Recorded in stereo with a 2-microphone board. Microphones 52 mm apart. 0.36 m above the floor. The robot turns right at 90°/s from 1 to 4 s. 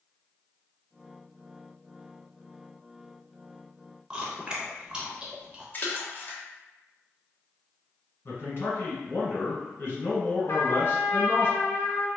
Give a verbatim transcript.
The Kentucky Wonder is no more or less than nos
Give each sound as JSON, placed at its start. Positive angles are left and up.
{"t": 4.1, "sound": "chewing", "side_deg": -15, "distance_m": 0.6}
{"t": 5.7, "sound": "a splash", "side_deg": 40, "distance_m": 0.5}
{"t": 8.2, "sound": "a man speaking", "side_deg": 50, "distance_m": 1.4}
{"t": 10.5, "sound": "a trumpet", "side_deg": 55, "distance_m": 0.5}